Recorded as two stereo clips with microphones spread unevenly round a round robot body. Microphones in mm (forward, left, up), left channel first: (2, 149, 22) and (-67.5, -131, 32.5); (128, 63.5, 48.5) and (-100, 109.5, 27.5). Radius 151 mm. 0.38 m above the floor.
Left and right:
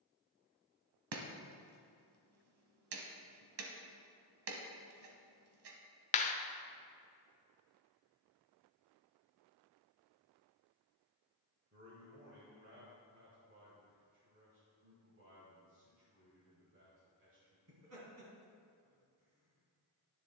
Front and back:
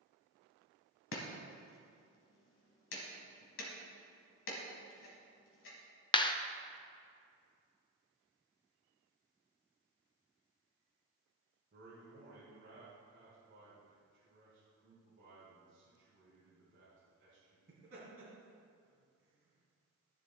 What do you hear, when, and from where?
1.1 s chopping: 60° right, 1.3 m
6.1 s a clap: 50° left, 0.7 m
11.7 s a man speaking: 145° right, 2.5 m
17.7 s laughter: 140° right, 3 m